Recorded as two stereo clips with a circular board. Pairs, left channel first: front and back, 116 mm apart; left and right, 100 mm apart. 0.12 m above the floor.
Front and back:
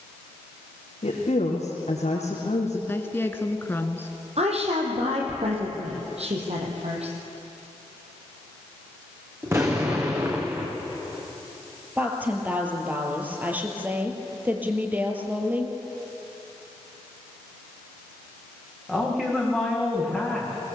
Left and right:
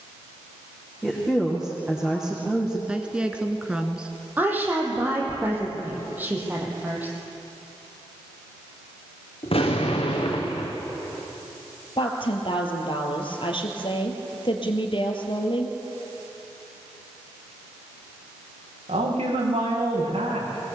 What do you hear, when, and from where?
1.0 s a woman speaking: straight ahead, 4.5 m
2.9 s a woman speaking: 30° right, 1.4 m
4.4 s a woman speaking: 160° right, 5 m
9.4 s an explosion: 115° left, 3.5 m
12.0 s a woman speaking: 105° left, 3 m
18.9 s a man speaking: 95° right, 8.5 m